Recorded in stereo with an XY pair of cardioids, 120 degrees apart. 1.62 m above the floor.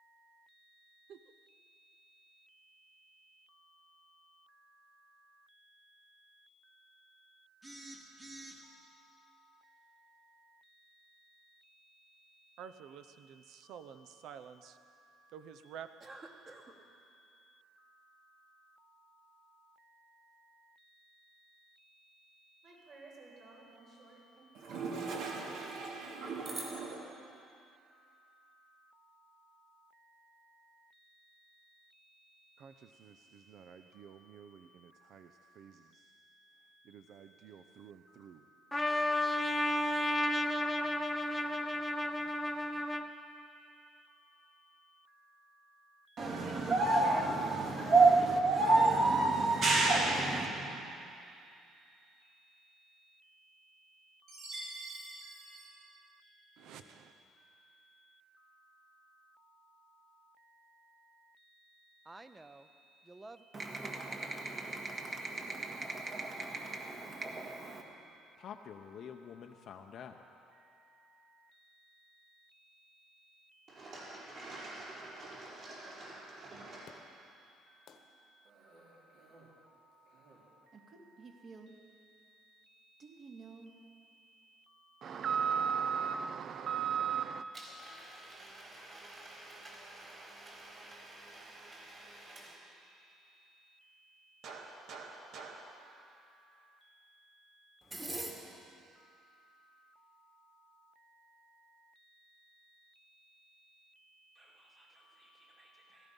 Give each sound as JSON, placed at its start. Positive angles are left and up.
{"t": 1.1, "sound": "a giggle", "azimuth_deg": -60, "distance_m": 0.6}
{"t": 7.6, "sound": "a phone buzzing", "azimuth_deg": -15, "distance_m": 1.8}
{"t": 12.6, "sound": "a woman speaking", "azimuth_deg": -65, "distance_m": 0.8}
{"t": 16.0, "sound": "a cough", "azimuth_deg": -30, "distance_m": 2.5}
{"t": 22.6, "sound": "a woman speaking", "azimuth_deg": -50, "distance_m": 6.0}
{"t": 24.6, "sound": "a toilet flushing", "azimuth_deg": -70, "distance_m": 2.5}
{"t": 26.4, "sound": "a bicycle bell", "azimuth_deg": -30, "distance_m": 4.5}
{"t": 32.6, "sound": "a man speaking", "azimuth_deg": -55, "distance_m": 0.6}
{"t": 38.7, "sound": "a trumpet", "azimuth_deg": 10, "distance_m": 0.8}
{"t": 46.2, "sound": "a scream", "azimuth_deg": -45, "distance_m": 3.0}
{"t": 49.5, "sound": "a clap", "azimuth_deg": -50, "distance_m": 6.5}
{"t": 54.3, "sound": "a chime", "azimuth_deg": -65, "distance_m": 6.5}
{"t": 56.6, "sound": "a whoosh", "azimuth_deg": -65, "distance_m": 0.8}
{"t": 62.0, "sound": "a woman speaking", "azimuth_deg": -10, "distance_m": 0.6}
{"t": 63.5, "sound": "typing on a keyboard", "azimuth_deg": -30, "distance_m": 1.6}
{"t": 68.4, "sound": "a man speaking", "azimuth_deg": 55, "distance_m": 0.7}
{"t": 73.7, "sound": "a rattle", "azimuth_deg": -45, "distance_m": 6.0}
{"t": 76.9, "sound": "an explosion", "azimuth_deg": 65, "distance_m": 1.2}
{"t": 78.5, "sound": "a cough", "azimuth_deg": -60, "distance_m": 3.5}
{"t": 80.7, "sound": "a woman speaking", "azimuth_deg": -40, "distance_m": 2.0}
{"t": 85.0, "sound": "an alarm", "azimuth_deg": -45, "distance_m": 0.6}
{"t": 87.5, "sound": "a blender", "azimuth_deg": -25, "distance_m": 3.5}
{"t": 94.4, "sound": "a gunshot", "azimuth_deg": -65, "distance_m": 1.9}
{"t": 97.8, "sound": "a zipper", "azimuth_deg": -15, "distance_m": 2.0}
{"t": 104.3, "sound": "whispering", "azimuth_deg": -30, "distance_m": 3.0}